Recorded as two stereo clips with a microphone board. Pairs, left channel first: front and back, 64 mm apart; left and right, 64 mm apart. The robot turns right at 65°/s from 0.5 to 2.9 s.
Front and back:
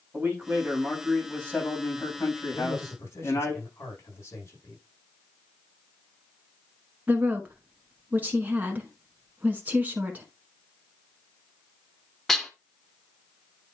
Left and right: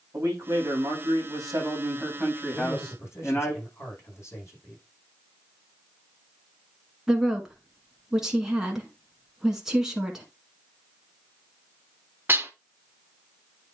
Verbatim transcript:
A week later, Marguerite was settled in her country Then look at house, the proficiency and I... and art of this ancient people. The robe, which he had, was too short.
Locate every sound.
0.1 s a man speaking: 125° right, 7 m; by 3.5 s 30° left, 7 m
2.5 s a man speaking: 20° left, 6 m; by 4.8 s 45° left, 6 m
7.1 s a woman speaking: 165° right, 1.1 m
12.3 s dishes clattering: 85° right, 1.1 m